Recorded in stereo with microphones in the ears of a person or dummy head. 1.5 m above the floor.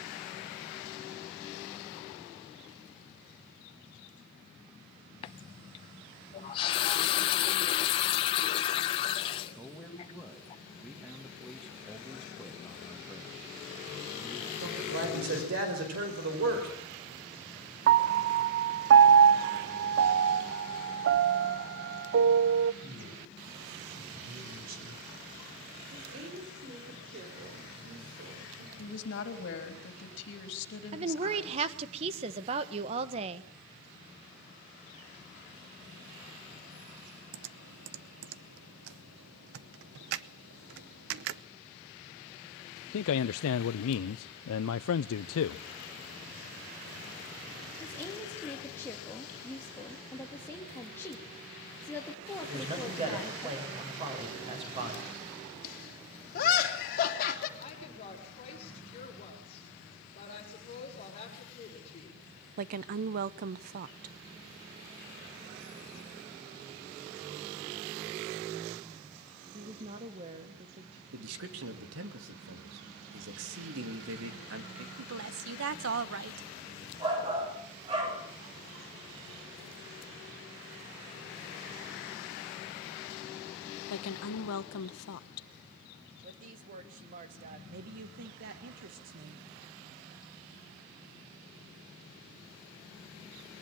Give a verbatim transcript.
He says Dad has a turn for the worse. He was not aware that the tears stood in his eyes. I've been worried half to pieces about you all day. I think I understand what he means, and my friends do too. His aim is to make it cheerful, useful, and at the same time cheap, so that the poor can afford to buy. That's fine. I can draw Christ pure once, but I suppose I'll have to prove it to you. Like an unwelcome thought. He was not aware that the... The description of the temples and forms is exceedingly vivid and... Bless you, that's all right. Like an unwelcome thought. With these words she marched out. Maybe you think that interests me.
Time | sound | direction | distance
5.2 | a running tap | 30° left (ahead or behind) | 0.6 m
9.6 | a man speaking | 10° right (ahead or behind) | 2 m
14.6 | a man speaking | 75° right (ahead or behind) | 5 m
17.9 | a piano | 65° right (ahead or behind) | 0.6 m
22.8 | a man speaking | 60° right (ahead or behind) | 8.5 m
25.9 | a woman speaking | 60° right (ahead or behind) | 5.5 m
28.8 | a woman speaking | 65° left (ahead or behind) | 3.5 m
30.9 | a woman speaking | 35° right (ahead or behind) | 1.4 m
37.3 | typing on a keyboard | 70° right (ahead or behind) | 0.8 m
42.9 | a man speaking | 80° left | 0.5 m
47.8 | a woman speaking | 10° left (ahead or behind) | 2.5 m
52.5 | a man speaking | 45° right (ahead or behind) | 7.5 m
55.6 | laughter | 50° left (ahead or behind) | 3.5 m
57.6 | a woman speaking | 35° left (ahead or behind) | 6 m
62.6 | a woman speaking | 60° right (ahead or behind) | 0.7 m
69.5 | a woman speaking | 35° right (ahead or behind) | 2 m
71.1 | a man speaking | 90° right | 3 m
75.0 | a woman speaking | 85° right | 1.3 m
77.0 | a shout | 30° right (ahead or behind) | 9 m
83.9 | a woman speaking | 80° left | 1.2 m
86.2 | a woman speaking | 50° right (ahead or behind) | 2.5 m
87.7 | a man speaking | 65° right (ahead or behind) | 1.5 m